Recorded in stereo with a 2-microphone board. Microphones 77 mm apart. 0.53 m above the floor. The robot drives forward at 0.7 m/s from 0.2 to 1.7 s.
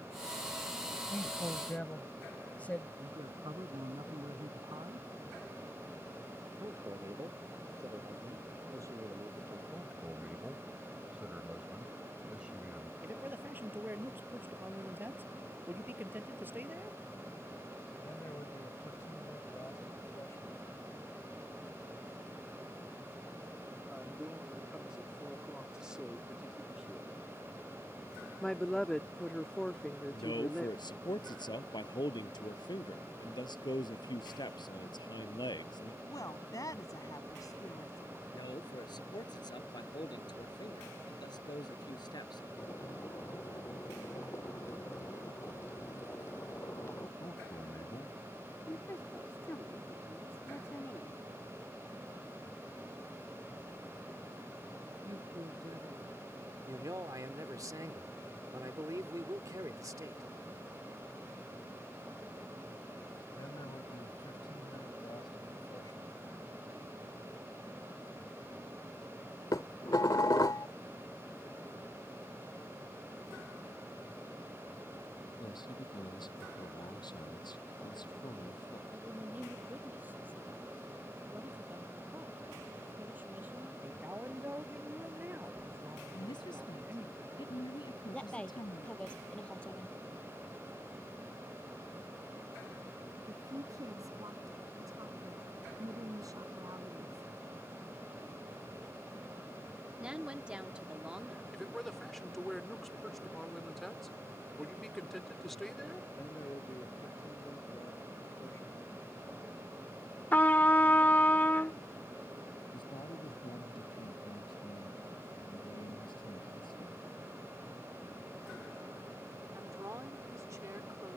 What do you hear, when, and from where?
1.1 s a woman speaking: 15° left (ahead or behind)
3.0 s a man speaking: 75° right (ahead or behind)
6.6 s a man speaking: 45° right (ahead or behind)
9.7 s a man speaking: 15° right (ahead or behind)
13.0 s a man speaking: 25° right (ahead or behind)
18.0 s a man speaking: 40° left (ahead or behind)
23.9 s a man speaking: 10° right (ahead or behind)
28.4 s a woman speaking: 5° left (ahead or behind)
30.1 s a man speaking: 65° left (ahead or behind)
36.0 s a woman speaking: 50° left (ahead or behind)
38.3 s a man speaking: 65° left (ahead or behind)
42.6 s boiling: 35° left (ahead or behind)
47.2 s a man speaking: 60° left (ahead or behind)
48.7 s a woman speaking: 35° left (ahead or behind)
55.0 s a woman speaking: 55° right (ahead or behind)
56.6 s a man speaking: 50° right (ahead or behind)
63.3 s a man speaking: 65° left (ahead or behind)
69.5 s dishes clattering: 55° left (ahead or behind)
75.4 s a man speaking: 65° left (ahead or behind)
78.9 s a woman speaking: 25° right (ahead or behind)
83.8 s a woman speaking: 30° right (ahead or behind)
86.1 s a woman speaking: 75° left (ahead or behind)
88.1 s a woman speaking: 15° left (ahead or behind)
93.3 s a woman speaking: 50° right (ahead or behind)
100.0 s a woman speaking: 15° right (ahead or behind)
101.5 s a man speaking: 5° left (ahead or behind)
106.1 s a man speaking: 40° left (ahead or behind)
110.3 s a trumpet: 20° left (ahead or behind)
112.7 s a man speaking: 85° left
119.5 s a woman speaking: 40° right (ahead or behind)